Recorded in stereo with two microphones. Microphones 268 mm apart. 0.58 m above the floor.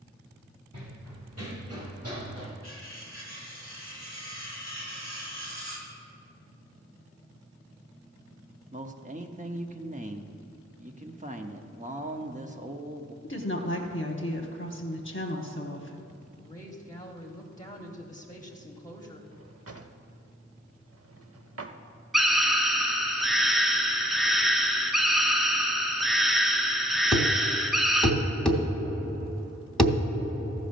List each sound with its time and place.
0.7 s running footsteps: 60° right (ahead or behind), 3 m; by 2.5 s 55° right (ahead or behind), 5.5 m
2.6 s cutlery clinking: 65° right (ahead or behind), 2 m
8.7 s a man speaking: 25° right (ahead or behind), 0.7 m
13.2 s a woman speaking: 40° left (ahead or behind), 1.0 m
16.4 s a woman speaking: 10° left (ahead or behind), 1.0 m
19.3 s a drawer: 55° right (ahead or behind), 0.6 m
22.1 s a scream: centre (ahead or behind), 0.8 m
27.1 s a thud: centre (ahead or behind), 1.5 m